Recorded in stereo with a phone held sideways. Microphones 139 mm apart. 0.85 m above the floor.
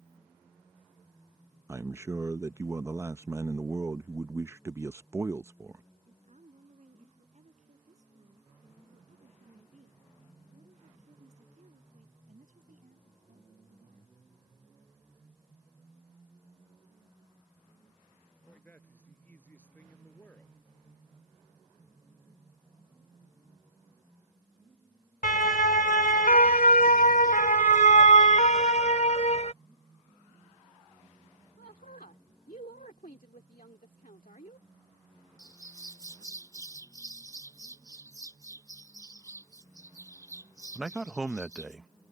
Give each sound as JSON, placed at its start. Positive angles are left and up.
{"t": 1.7, "sound": "a man speaking", "side_deg": -20}
{"t": 6.1, "sound": "a woman speaking", "side_deg": -55}
{"t": 12.3, "sound": "a woman speaking", "side_deg": -65}
{"t": 18.5, "sound": "a man speaking", "side_deg": 10}
{"t": 25.2, "sound": "a siren", "side_deg": 80}
{"t": 31.6, "sound": "a woman speaking", "side_deg": 80}
{"t": 35.4, "sound": "a bird", "side_deg": 25}
{"t": 40.8, "sound": "a man speaking", "side_deg": -5}